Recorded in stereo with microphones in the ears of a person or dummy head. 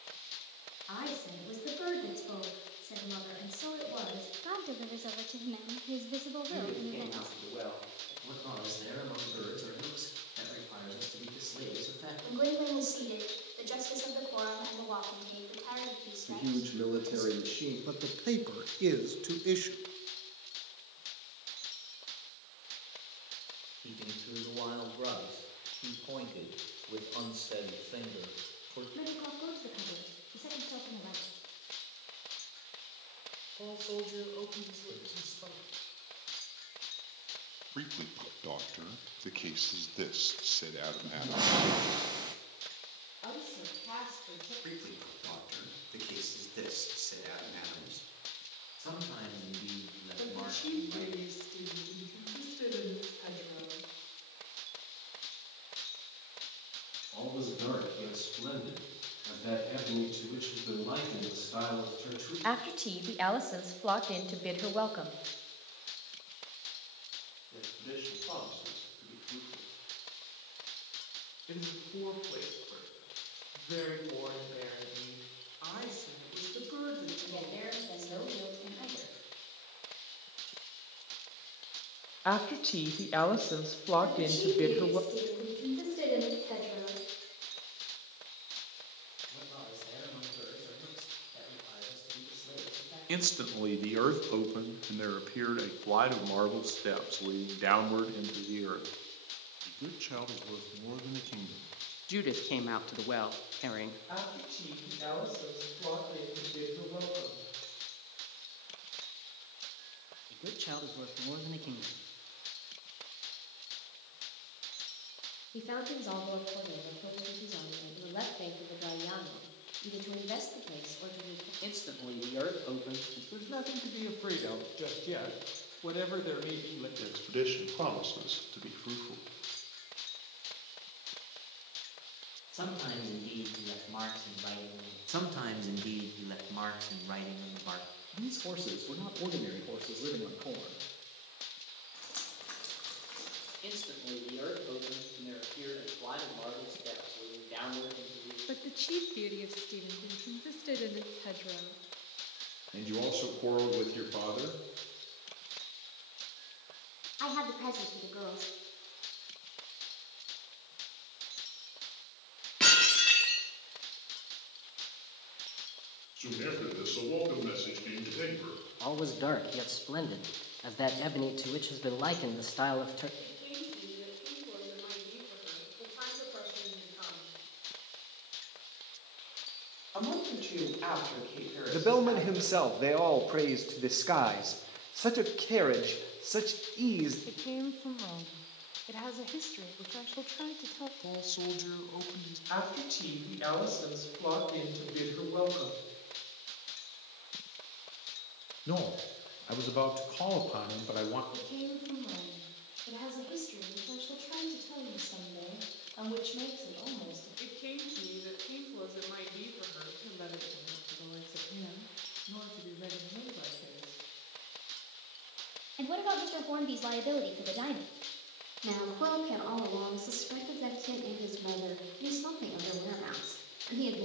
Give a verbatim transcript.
I said it was the bird that spoke, said Mother, and so it was. God delivered over to him his visible will in advance. Well, what law is there among birds or nukes that requires us to beat the slaves of faculty? When Gwynplaine was seated, the Justice of the Quorum and the Walking Gate retired a few steps. A huge military machine, but the paper is to issue. Peeping through the wild grass, he pointed with unsteady finger. Medikov, go to the cupboard. He set himself on the right. Tall soldier opened his lips and spoke. Briefly put, Doctor, the case is this, said Adam Adams. Unsarcastic. Briefly put, Doctor, the case is this, said Adam Adams. Sometimes, indeed, that but Mark the chief lady student interested in this hedgerow. All was dark yet splendid, and that avenue to which has been likened the style of Tertullian. After tea, the Allisons flocked in to bid her welcome. The expedition promises to be fruitful. It is a poor place, Bertha. Very poor and bare indeed. I said it was the bird that spoke. Yet there has been no guilt in either. After tea, the Allisons flocked in to bid her welcome. Interested in its hedgerow. What law is there among birds or nooks that requires us to be the slaves of faculty? Instantly, the earth opened, and there appeared a flight of marble steps leading downward into the earth. A good child is worth more than a kingdom. Judith came out to the well, carrying. After tea, the Allisons flocked in to bid her welcome. A good child is worth more than a kingdom. He found Gonzalo of Cordova posted with his army on the left bank of the Galiano, either to invest the place or to report. Instantly, the earth opened. There's nothing to be afraid of just yet. Whatever there may be, let the expedition promises to be fruitful. Sometimes, indeed, he left marks in writing. Sometimes, indeed, he left marks in writing on the bark. These horses were not ordinary horses living on corn. Instantly, the earth opened, and there appeared a flight of marble steps leading downward into the earth. But the chief beauty of Steventon consisted in its hedgerow. And you also quarreled with your father? I have the presents for the girls. Soon after this, a welcome message came to Edinburgh. All was dark, yet splendid, as that ebony to which has been likened the style of Turkey. It came to me that Employment might be for her. The time for questioning had come. A month or two after Cape Paris, the bellman himself, they all praised to the skies. Such a carriage, such ease. It came from Rome. It has a history which I shall try to tell. Tall soldier opened his. After tea, the Allisons flocked in to bid her welcome. No, I was about to call upon him, but I want. It came from Rome. It has a history which I shall try to tell you someday, and which makes it almost. It came to me that painful as it might be for her, to let it go up to the likes of him, nor to be read in his like his. And what about Mister Hornby's liability for the diamond? Now, Quilp had all along suspected that Kit and his mother knew something of their whereabouts, and he had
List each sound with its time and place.
0.9 s a woman speaking: 85° left, 2.5 m
4.4 s a woman speaking: 25° right (ahead or behind), 0.7 m
6.5 s a woman speaking: 15° left (ahead or behind), 5 m
8.2 s a man speaking: 20° right (ahead or behind), 3 m
12.2 s a woman speaking: 75° right (ahead or behind), 2.5 m
16.3 s a man speaking: 70° right (ahead or behind), 0.9 m
17.9 s a man speaking: 60° right (ahead or behind), 0.7 m
23.8 s a man speaking: 45° right (ahead or behind), 1.2 m
28.9 s a woman speaking: 55° left (ahead or behind), 1.0 m
33.6 s a man speaking: 10° right (ahead or behind), 1.3 m
37.8 s a man speaking: 30° right (ahead or behind), 0.5 m
41.1 s a whoosh: 20° right (ahead or behind), 0.5 m
43.2 s a woman speaking: 30° left (ahead or behind), 1.9 m
44.6 s a man speaking: 80° right, 2 m
48.8 s a man speaking: 65° left (ahead or behind), 4 m
50.2 s a woman speaking: 80° left, 2.5 m
57.1 s a man speaking: 20° left (ahead or behind), 3.5 m
62.4 s a woman speaking: 5° right (ahead or behind), 0.9 m
67.5 s a man speaking: 20° left (ahead or behind), 3 m
71.5 s a woman speaking: 80° left, 1.6 m
75.6 s a woman speaking: 75° right (ahead or behind), 2.0 m
77.2 s a woman speaking: 20° left (ahead or behind), 4 m
82.2 s a woman speaking: 10° left (ahead or behind), 0.5 m
84.0 s a woman speaking: 15° left (ahead or behind), 5 m
89.3 s a man speaking: 25° left (ahead or behind), 4 m
93.1 s a man speaking: 60° right (ahead or behind), 0.7 m
99.7 s a man speaking: 65° right (ahead or behind), 0.8 m
102.1 s a woman speaking: 60° left (ahead or behind), 0.6 m
104.1 s a woman speaking: 15° left (ahead or behind), 4.5 m
110.3 s a man speaking: 50° right (ahead or behind), 0.7 m
115.5 s a woman speaking: 40° left (ahead or behind), 1.3 m
121.6 s a man speaking: 15° left (ahead or behind), 1.3 m
123.3 s a man speaking: 25° left (ahead or behind), 1.2 m
127.0 s a man speaking: 30° right (ahead or behind), 1.2 m
132.5 s a man speaking: 30° left (ahead or behind), 2.5 m
135.1 s a man speaking: 65° right (ahead or behind), 0.9 m
138.1 s a man speaking: 10° right (ahead or behind), 1.0 m
141.9 s dripping: 10° left (ahead or behind), 1.8 m
143.6 s a man speaking: centre (ahead or behind), 3.5 m
148.5 s a woman speaking: 55° left (ahead or behind), 0.7 m
152.7 s a man speaking: 45° right (ahead or behind), 1.0 m
157.2 s a woman speaking: 65° left (ahead or behind), 1.0 m
162.6 s dishes clattering: 5° left (ahead or behind), 2 m
166.2 s a man speaking: 55° left (ahead or behind), 3 m
168.8 s a man speaking: 20° left (ahead or behind), 0.7 m
173.2 s a woman speaking: 20° left (ahead or behind), 5 m
179.9 s a woman speaking: centre (ahead or behind), 4.5 m
181.7 s a man speaking: 15° right (ahead or behind), 0.6 m
187.3 s a woman speaking: 15° left (ahead or behind), 0.7 m
191.0 s a man speaking: 70° left (ahead or behind), 0.7 m
192.5 s a woman speaking: 75° left (ahead or behind), 2.5 m
198.7 s a man speaking: 45° left (ahead or behind), 0.7 m
201.3 s a woman speaking: 30° left (ahead or behind), 3 m
207.4 s a woman speaking: 60° left (ahead or behind), 1.6 m
210.0 s a woman speaking: 50° left (ahead or behind), 1.5 m
215.8 s a woman speaking: 25° right (ahead or behind), 0.9 m
218.6 s a woman speaking: 80° right, 1.6 m